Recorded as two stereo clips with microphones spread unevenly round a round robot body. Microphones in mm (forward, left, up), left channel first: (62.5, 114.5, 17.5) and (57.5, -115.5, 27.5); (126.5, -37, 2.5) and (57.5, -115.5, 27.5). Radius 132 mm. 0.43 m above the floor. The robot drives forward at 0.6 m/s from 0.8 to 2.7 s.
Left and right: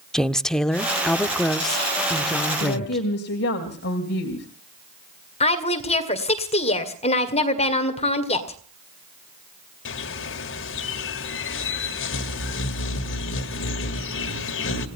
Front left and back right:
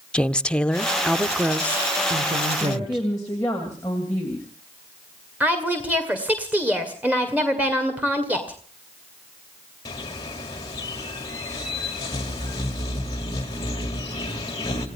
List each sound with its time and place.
0.1 s a woman speaking: 10° left, 0.8 m; by 3.1 s 175° left, 1.0 m
2.6 s a woman speaking: 125° left, 2.5 m
5.4 s a woman speaking: 140° left, 1.9 m
9.8 s a bird: 90° left, 1.9 m